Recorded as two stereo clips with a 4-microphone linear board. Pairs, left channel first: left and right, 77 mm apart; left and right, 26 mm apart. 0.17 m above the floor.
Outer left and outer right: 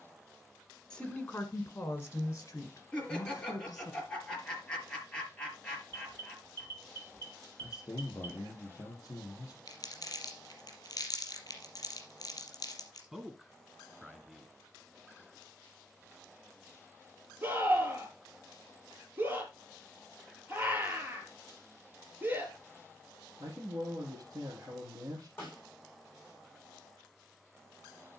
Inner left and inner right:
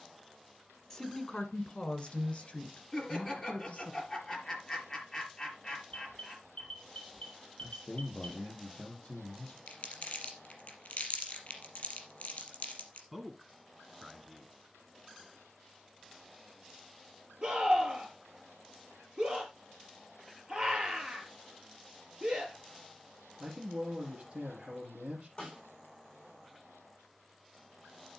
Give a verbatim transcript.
Sidney Carton paused in the street. Not purposely. I stand by Andy Johnson. Spoke, cried he. I can well understand how a master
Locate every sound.
0.9 s a woman speaking: 10° left (ahead or behind), 1.4 m; by 3.9 s 45° left (ahead or behind), 3.5 m
2.9 s laughter: 10° left (ahead or behind), 3.5 m
5.9 s an alarm: 25° left (ahead or behind), 6.5 m
7.6 s a man speaking: 50° left (ahead or behind), 5 m
9.7 s crumpling: 50° left (ahead or behind), 2.5 m
13.1 s a man speaking: 5° right (ahead or behind), 1.3 m
17.4 s a scream: 25° right (ahead or behind), 3.5 m
23.4 s a man speaking: 50° right (ahead or behind), 2.5 m
25.4 s a snare drum: 30° left (ahead or behind), 8.5 m